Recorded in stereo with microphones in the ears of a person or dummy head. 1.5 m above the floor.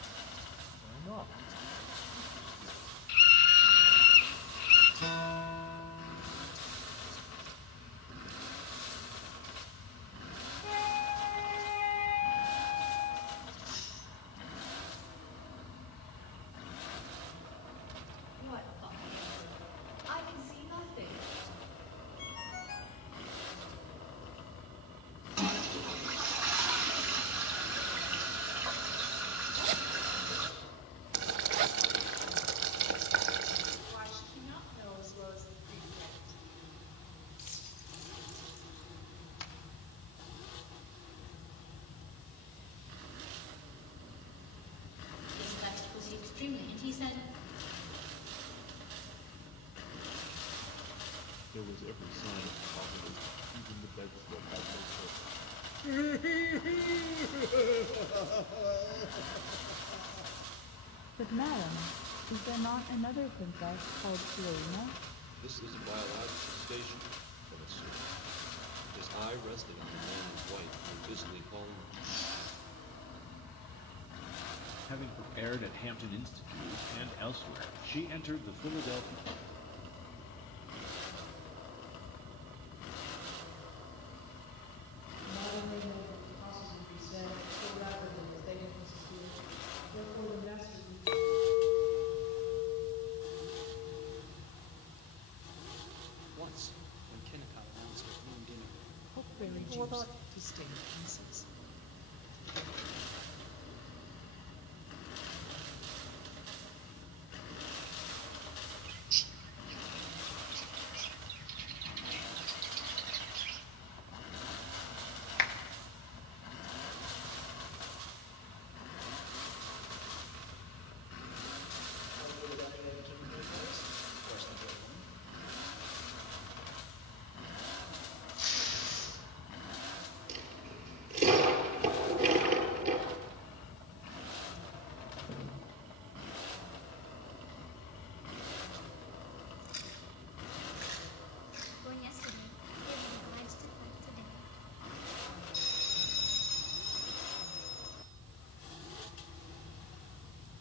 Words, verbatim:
Why not? What the? I can see nothing. Extremely, and he said there was every sign of poverty, even the bedstead had no But madam, is there not another princess called Serena? This is a biological station, Connoisseur. His eye rested on the man in white who was busily hauling the Having prepared at Hampton Institute and elsewhere, she entered the Philadelphia... Not only have the apostles increased staff, so rapidly as they increase the school, therefore the master... Once, when Kennicott announced at noon dinner, Huckberry Jeeves to stay in pieces.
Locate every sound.
0.8 s a man speaking: centre (ahead or behind), 1.5 m; by 2.8 s 15° left (ahead or behind), 2.5 m
3.1 s a scream: 50° left (ahead or behind), 0.9 m
5.0 s a guitar: 40° left (ahead or behind), 4 m
10.6 s a flute: 30° left (ahead or behind), 0.5 m
13.6 s a dropped coin: 70° left (ahead or behind), 3 m
18.4 s a woman speaking: 85° left, 7.5 m
22.2 s a ringtone: 75° left (ahead or behind), 5 m
25.4 s a toilet flushing: 10° right (ahead or behind), 3 m
29.6 s a zipper: 30° right (ahead or behind), 0.5 m
31.1 s boiling: 65° right (ahead or behind), 1.5 m
33.9 s a woman speaking: 55° left (ahead or behind), 7.5 m
37.3 s keys jangling: 35° left (ahead or behind), 2 m
39.4 s crushing: 40° left (ahead or behind), 3 m
45.4 s a woman speaking: 65° left (ahead or behind), 7 m
51.5 s a man speaking: 30° left (ahead or behind), 1.6 m
55.8 s laughter: 50° left (ahead or behind), 1.1 m
61.2 s a woman speaking: 55° left (ahead or behind), 0.9 m
65.4 s a man speaking: 40° right (ahead or behind), 2 m
71.9 s a dropped coin: 75° left (ahead or behind), 8.5 m
74.9 s a man speaking: 10° left (ahead or behind), 1.1 m
79.2 s a drawer: 25° left (ahead or behind), 2 m
85.3 s a woman speaking: 75° left (ahead or behind), 6.5 m
91.1 s a clink: 20° left (ahead or behind), 0.7 m
96.4 s a man speaking: 40° right (ahead or behind), 1.6 m
99.1 s a woman speaking: 75° left (ahead or behind), 1.3 m
102.2 s a microwave: 15° left (ahead or behind), 3 m
108.9 s a bird: 50° right (ahead or behind), 0.8 m
115.4 s a clap: 40° left (ahead or behind), 2.5 m
122.2 s a man speaking: 30° left (ahead or behind), 5.5 m
128.4 s tape being pulled: 85° left, 10 m
130.3 s a dropped coin: 40° right (ahead or behind), 5 m
135.2 s a crack: 35° left (ahead or behind), 6.5 m
139.7 s chewing: 50° left (ahead or behind), 3.5 m
141.8 s a woman speaking: 70° left (ahead or behind), 2 m
145.5 s a bell: 55° left (ahead or behind), 8.5 m